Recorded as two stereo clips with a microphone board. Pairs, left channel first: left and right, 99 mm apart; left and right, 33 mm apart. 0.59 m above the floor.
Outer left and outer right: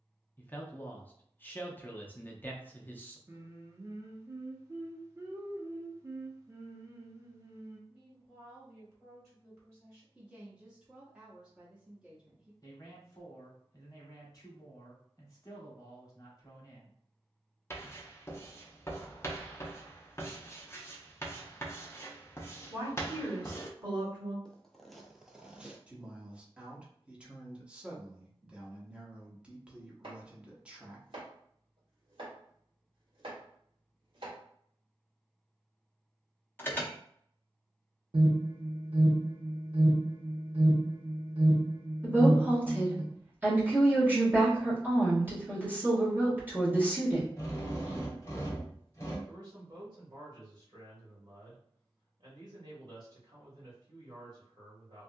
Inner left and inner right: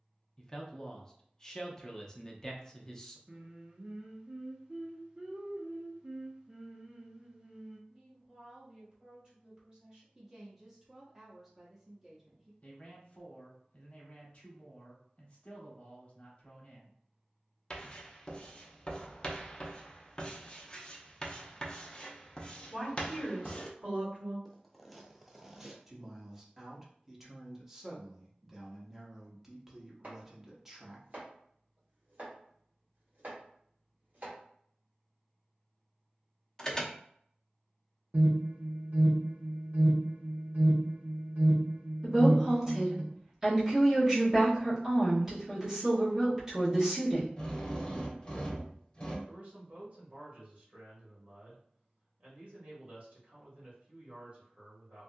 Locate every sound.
0.4 s a man speaking: 20° left (ahead or behind), 0.6 m
3.3 s singing: 30° right (ahead or behind), 0.6 m
7.9 s a woman speaking: 30° right (ahead or behind), 1.7 m
10.2 s a woman speaking: 10° right (ahead or behind), 0.8 m
12.6 s a man speaking: 40° left (ahead or behind), 1.2 m
17.7 s writing: 25° left (ahead or behind), 0.5 m
22.7 s a woman speaking: 35° right (ahead or behind), 1.8 m
24.4 s footsteps: 5° left (ahead or behind), 0.9 m; by 25.8 s 10° right (ahead or behind), 0.7 m
25.9 s a man speaking: 10° right (ahead or behind), 0.8 m
30.0 s chopping: 60° right (ahead or behind), 1.4 m
36.6 s an alarm: 20° left (ahead or behind), 0.7 m
38.1 s an alarm: 65° right (ahead or behind), 1.0 m
42.0 s a woman speaking: 20° right (ahead or behind), 1.3 m
47.4 s a drill: 25° left (ahead or behind), 1.1 m
49.3 s a man speaking: 45° right (ahead or behind), 1.4 m